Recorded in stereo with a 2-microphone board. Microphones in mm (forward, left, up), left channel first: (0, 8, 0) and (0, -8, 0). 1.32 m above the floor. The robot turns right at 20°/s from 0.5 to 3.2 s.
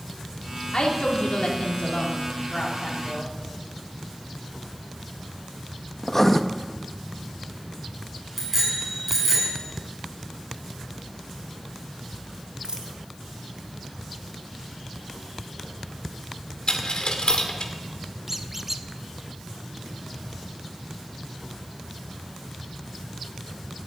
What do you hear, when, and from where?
0.7 s a woman speaking: 75° left, 3.5 m; by 3.3 s 125° left, 3.5 m
6.0 s writing: 20° left (ahead or behind), 0.8 m
8.4 s a bicycle bell: 15° right (ahead or behind), 8 m
12.7 s a dropped coin: 70° right (ahead or behind), 3 m
16.7 s a dropped coin: 70° left (ahead or behind), 2.0 m
18.3 s a squeak: 20° right (ahead or behind), 0.9 m